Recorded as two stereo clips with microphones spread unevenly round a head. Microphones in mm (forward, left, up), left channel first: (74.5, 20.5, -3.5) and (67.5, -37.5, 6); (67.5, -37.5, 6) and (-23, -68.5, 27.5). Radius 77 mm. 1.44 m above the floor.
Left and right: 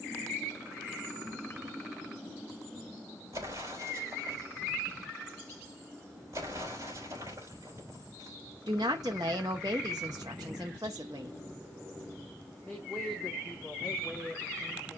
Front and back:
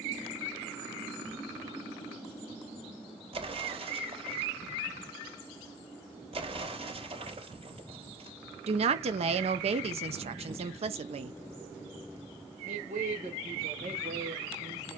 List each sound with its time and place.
3.3 s an explosion: 150° right, 3.5 m
8.7 s a woman speaking: 150° right, 0.7 m
12.7 s a woman speaking: 165° left, 1.0 m